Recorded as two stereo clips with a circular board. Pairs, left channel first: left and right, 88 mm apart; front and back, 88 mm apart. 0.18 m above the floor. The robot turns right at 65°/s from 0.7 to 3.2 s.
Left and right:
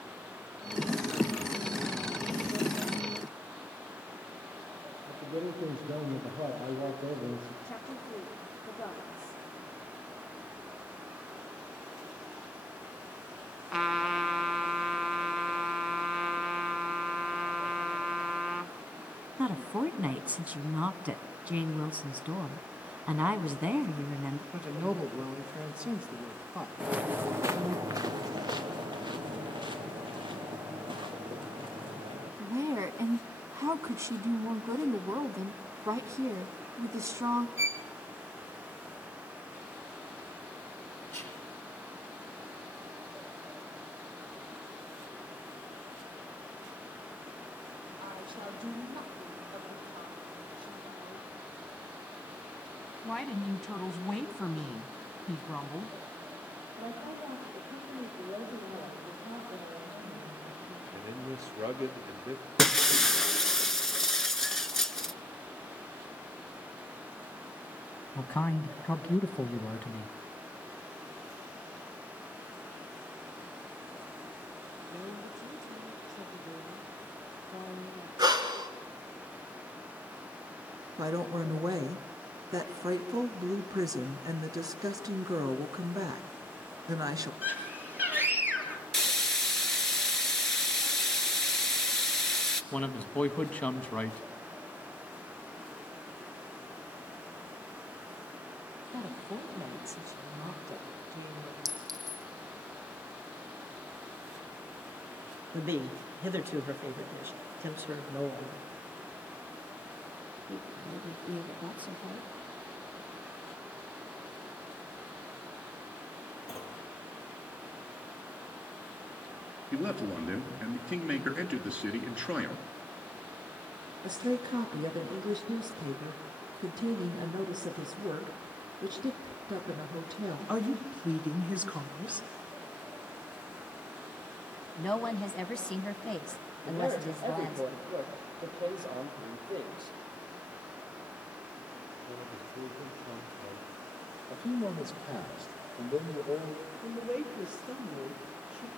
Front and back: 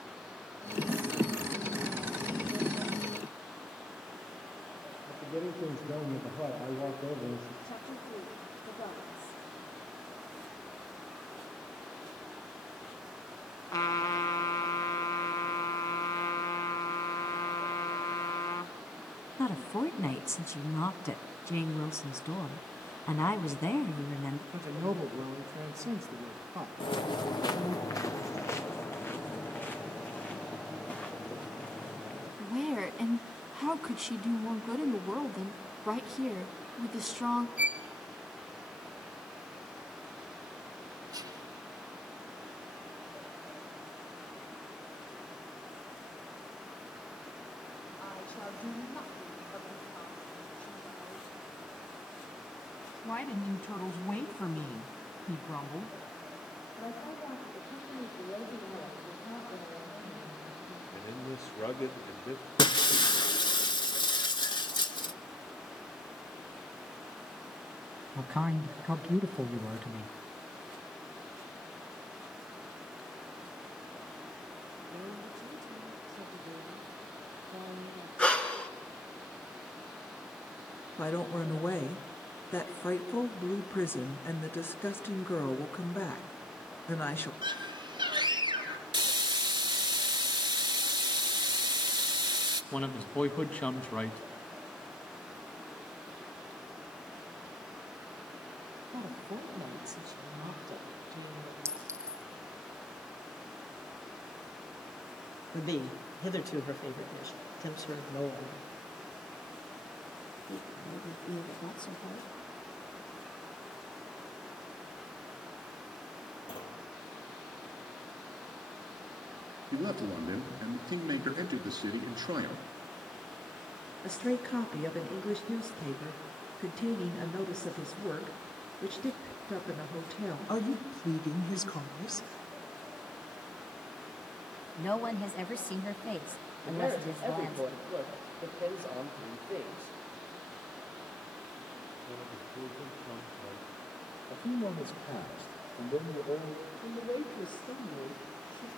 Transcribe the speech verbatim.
Getting things done with the heart, I walked over. Chapter three, the gods. Not a fortnight since you knocked at Jane Wilson's door, and I was there, you remember. But a noble dwelling transcends the word heart. Where and how could she do more good in the world than right here with the strong... I shall do nothing of the kind. Why didn't you turtles wait for me? He grumbled. Like I wanted the company to raise the world was not there. And in this rugged and difficult... How kind, how beautiful you are to me. If I don't run away, that frightful blue prison and the disgusting girl will come back. Then I shall... One of his boyhood chums right. Not a fortnight since you knocked up to the bee, hitherto her favorite dish, tempts her no longer. Maybe feel that not so hard. He left London, and the Kingmaker entered the city in triumph. A stray copy of an English newspaper containing a notice of his work, which he picked up in a hotel. Are you pleading his cause? No one has ever seen her face, unless it is Lance. Look, it plays on three things. A few moments passed, and then the old... When the wait was suddenly...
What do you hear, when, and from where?
5.1 s a man speaking: 80° right, 4.5 m
7.6 s a woman speaking: 15° left, 4.5 m
13.7 s a trumpet: 5° right, 1.6 m
19.4 s a woman speaking: 30° right, 1.6 m
24.5 s a man speaking: 160° right, 2 m
26.8 s footsteps: 15° right, 1.2 m; by 32.3 s 80° right, 5 m
32.4 s a woman speaking: 95° right, 1.3 m
37.6 s a violin: 115° right, 1.2 m
41.1 s whispering: 165° left, 2 m
48.0 s a woman speaking: 75° right, 6.5 m
53.0 s a woman speaking: 10° left, 1.1 m
56.8 s a woman speaking: 55° right, 8 m
60.9 s a man speaking: 45° right, 3.5 m
62.6 s breaking glass: 5° left, 0.7 m
68.2 s a man speaking: 115° left, 1.0 m
74.9 s a woman speaking: 135° right, 4 m
78.2 s breathing: 75° right, 2.5 m
81.0 s a woman speaking: 60° right, 1.9 m
87.4 s a scream: 160° right, 4 m
88.9 s frying: 175° left, 1.6 m
92.7 s a man speaking: 45° left, 1.5 m
98.9 s a woman speaking: 140° right, 5.5 m
101.7 s a clink: 125° right, 2 m
105.5 s a man speaking: 35° right, 3 m
110.5 s a woman speaking: 20° right, 3.5 m
116.5 s a clunk: straight ahead, 5.5 m
119.7 s a man speaking: 165° right, 3 m
124.0 s a woman speaking: 80° right, 2.5 m
130.5 s a woman speaking: 20° right, 2.5 m
134.8 s a woman speaking: 25° left, 1.1 m
136.7 s a man speaking: 110° right, 4.5 m
142.1 s a man speaking: 70° right, 5.5 m
144.3 s a man speaking: 10° right, 5 m
146.8 s a woman speaking: 15° right, 4 m